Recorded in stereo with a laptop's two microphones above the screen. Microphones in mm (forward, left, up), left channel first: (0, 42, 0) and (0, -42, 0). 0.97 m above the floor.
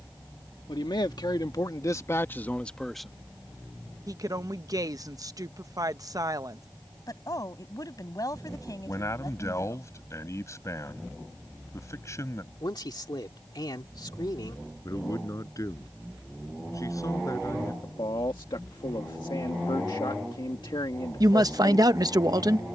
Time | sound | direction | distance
0.7 | a man speaking | 70° left (ahead or behind) | ?
4.1 | a woman speaking | 50° right (ahead or behind) | ?
7.1 | a woman speaking | 45° left (ahead or behind) | ?
8.9 | a man speaking | 40° left (ahead or behind) | ?
12.6 | a man speaking | 60° left (ahead or behind) | ?
14.8 | a man speaking | 45° left (ahead or behind) | ?
17.8 | a man speaking | 70° left (ahead or behind) | ?
21.2 | a man speaking | 55° right (ahead or behind) | ?